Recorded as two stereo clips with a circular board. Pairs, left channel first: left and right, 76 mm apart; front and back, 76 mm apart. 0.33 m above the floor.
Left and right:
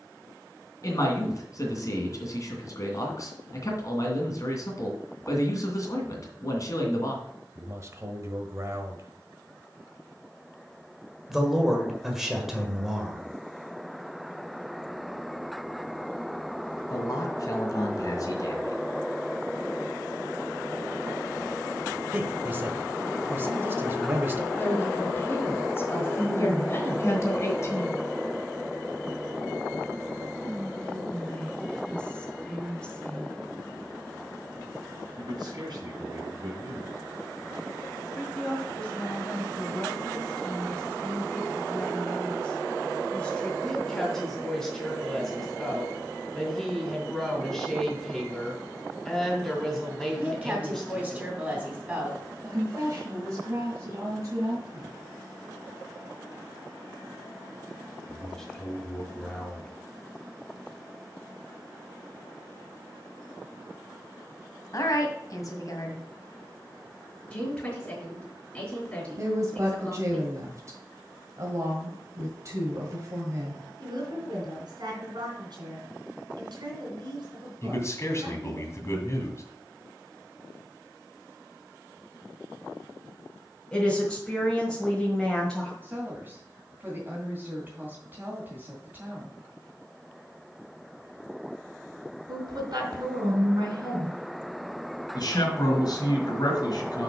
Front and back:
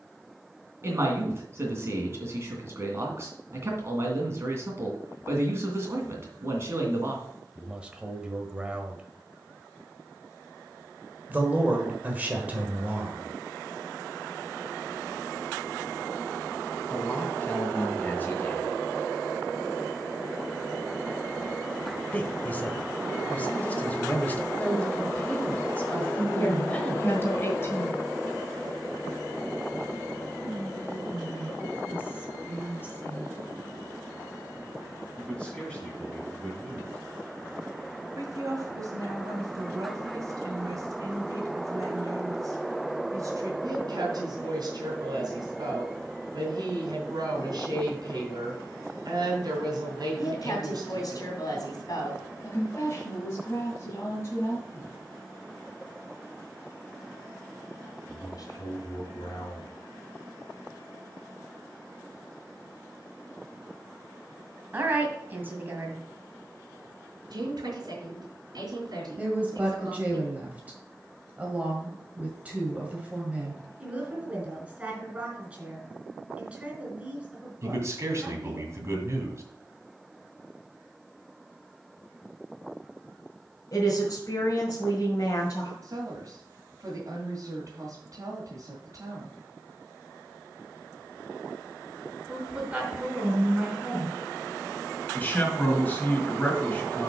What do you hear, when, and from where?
0.8 s a man speaking: 130° left, 2.5 m
7.5 s a man speaking: 110° right, 1.2 m
11.3 s a man speaking: 170° right, 1.6 m
16.9 s a man speaking: 60° left, 1.9 m
22.1 s a man speaking: 50° right, 1.0 m
24.5 s a woman speaking: 60° left, 1.7 m
26.2 s a woman speaking: 50° left, 1.9 m
30.4 s whispering: 25° left, 1.7 m
35.2 s a man speaking: 80° right, 2.5 m
38.1 s a woman speaking: 165° left, 2.5 m
43.6 s a woman speaking: 170° left, 3 m
50.2 s a woman speaking: 25° right, 3 m
52.4 s a woman speaking: 45° right, 1.8 m
58.1 s a man speaking: 10° left, 2 m
64.7 s a woman speaking: 120° left, 1.8 m
67.3 s a woman speaking: 160° left, 3.5 m
69.2 s a woman speaking: 115° right, 2.0 m
73.8 s a woman speaking: 105° right, 3.5 m
77.6 s a man speaking: 135° left, 2.0 m
83.7 s a woman speaking: 10° left, 1.8 m
85.8 s a woman speaking: 150° right, 2.5 m
92.3 s a woman speaking: 105° right, 4 m
95.2 s a man speaking: 70° left, 3 m